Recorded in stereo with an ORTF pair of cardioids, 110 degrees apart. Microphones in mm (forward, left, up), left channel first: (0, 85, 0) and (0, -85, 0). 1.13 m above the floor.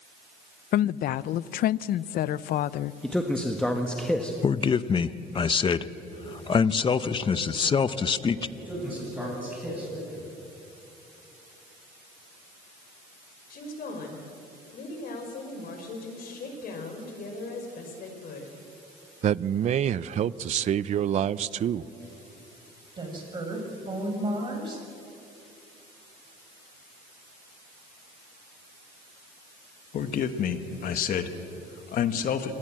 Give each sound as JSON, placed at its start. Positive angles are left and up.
{"t": 0.7, "sound": "a woman speaking", "azimuth_deg": 60, "distance_m": 0.6}
{"t": 3.0, "sound": "a man speaking", "azimuth_deg": 5, "distance_m": 1.6}
{"t": 4.4, "sound": "a man speaking", "azimuth_deg": 30, "distance_m": 0.8}
{"t": 8.6, "sound": "a man speaking", "azimuth_deg": -10, "distance_m": 10.0}
{"t": 13.5, "sound": "a woman speaking", "azimuth_deg": 55, "distance_m": 5.0}
{"t": 19.2, "sound": "a man speaking", "azimuth_deg": -45, "distance_m": 0.5}
{"t": 23.0, "sound": "a woman speaking", "azimuth_deg": -30, "distance_m": 5.5}
{"t": 29.9, "sound": "a man speaking", "azimuth_deg": 55, "distance_m": 1.6}